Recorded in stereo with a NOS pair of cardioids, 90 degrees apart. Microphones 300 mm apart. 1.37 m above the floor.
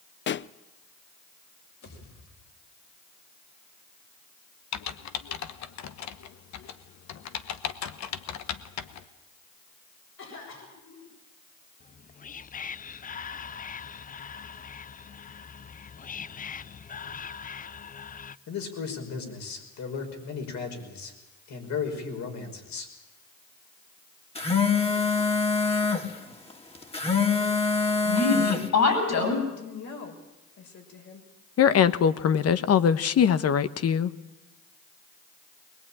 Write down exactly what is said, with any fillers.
In this gruesome business, there lurked many tragedies and very few romances. I don't know, I said to him. Your aunt will permit it, although she has a right to you.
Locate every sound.
0.3 s a pop: 40° left, 0.6 m
1.8 s a pop: 60° left, 5 m
4.7 s typing on a keyboard: 65° left, 1.3 m
10.2 s a cough: 65° left, 7.5 m
11.8 s whispering: 25° left, 0.6 m
18.5 s a man speaking: 65° left, 5.5 m
24.4 s a phone buzzing: 20° left, 2.5 m
28.1 s a woman speaking: 60° left, 10 m
29.5 s a woman speaking: 70° left, 6 m
31.6 s a woman speaking: 55° left, 1.2 m